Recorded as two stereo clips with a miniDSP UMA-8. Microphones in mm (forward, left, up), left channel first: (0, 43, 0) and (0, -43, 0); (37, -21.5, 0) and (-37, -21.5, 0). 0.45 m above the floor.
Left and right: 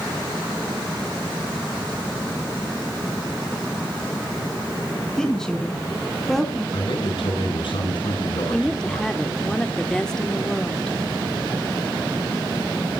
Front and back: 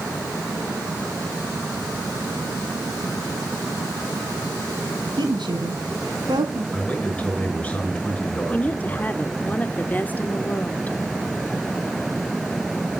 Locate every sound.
5.2 s a woman speaking: 175° left, 4 m; by 6.6 s straight behind, 3 m
6.7 s a man speaking: 75° left, 6 m
8.5 s a woman speaking: 20° left, 1.0 m